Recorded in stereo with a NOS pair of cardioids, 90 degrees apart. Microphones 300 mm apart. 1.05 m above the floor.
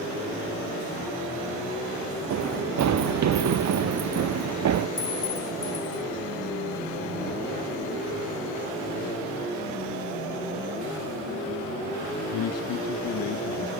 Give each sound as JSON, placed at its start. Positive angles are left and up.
{"t": 2.3, "sound": "running footsteps", "azimuth_deg": -65}
{"t": 5.0, "sound": "a clink", "azimuth_deg": 40}
{"t": 12.3, "sound": "a man speaking", "azimuth_deg": 55}